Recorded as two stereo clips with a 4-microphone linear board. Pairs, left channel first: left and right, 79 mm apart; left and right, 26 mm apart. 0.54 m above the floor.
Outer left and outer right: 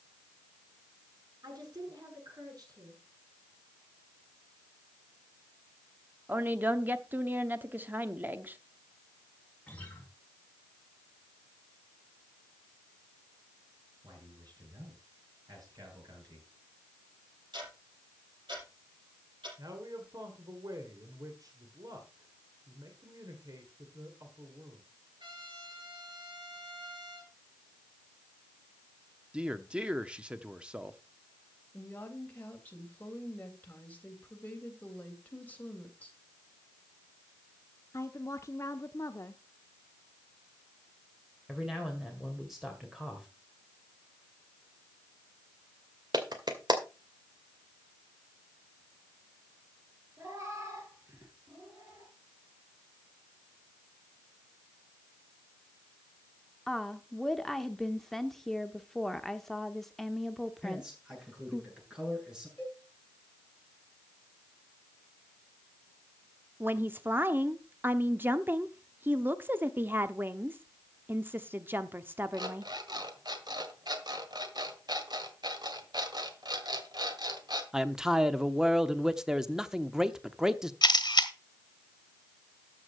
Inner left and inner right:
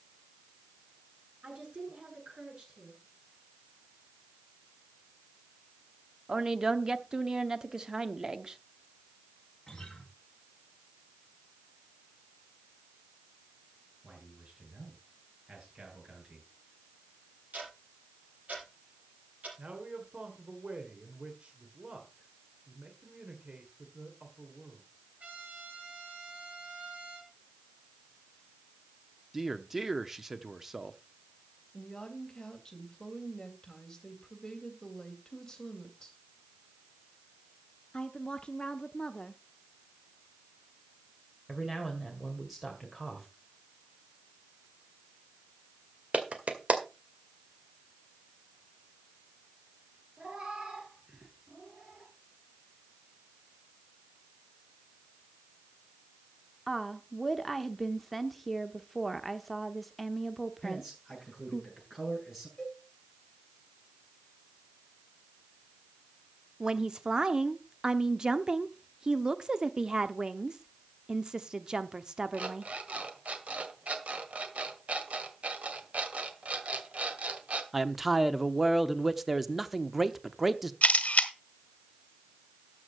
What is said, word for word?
I just didn't have the courage to. Only don't get too near Netteke's hind legs. Why do you wish to know? Asked Cavalcanti. Now we have thought of a way in which, with luck, we may communicate with the upper world. Dear, dear, she said to herself. In yachting caps and flowing neckties, they pervaded the lake to its limits. I have been walking round with Mother. Every now and then one would stop to cough. Ah, would I had been sent here before I saw this amiable prince. Hence, I concluded who, that the color is... When he's flying, I mean jumping, he looks as if he had wings, insisted Jumper stubbornly. I am tired of a world in which there is nothing great but great... Dis-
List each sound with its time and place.
1.4 s a woman speaking: 55° right (ahead or behind), 7 m
6.3 s a woman speaking: 25° right (ahead or behind), 0.9 m
9.7 s a guitar: 20° left (ahead or behind), 3 m
14.0 s a man speaking: 55° right (ahead or behind), 7 m
17.5 s ticking: 80° right, 7 m
19.6 s a man speaking: 55° right (ahead or behind), 2.5 m
25.2 s a trumpet: 80° right, 8 m
29.3 s a man speaking: 15° right (ahead or behind), 0.8 m
31.7 s a woman speaking: 20° left (ahead or behind), 3 m
37.9 s a woman speaking: 40° left (ahead or behind), 0.8 m
41.5 s a man speaking: 5° right (ahead or behind), 2.5 m
46.1 s a clap: 60° right (ahead or behind), 2 m
50.2 s a cat meowing: 35° right (ahead or behind), 4 m
56.7 s a woman speaking: 5° left (ahead or behind), 0.9 m
60.6 s a man speaking: 10° right (ahead or behind), 7 m
62.6 s a cowbell: 20° left (ahead or behind), 5 m
66.6 s a woman speaking: 25° right (ahead or behind), 0.9 m
72.3 s an alarm clock: 65° right (ahead or behind), 1.7 m
77.7 s a man speaking: 10° right (ahead or behind), 0.8 m
80.8 s a camera shutter: 65° left (ahead or behind), 1.3 m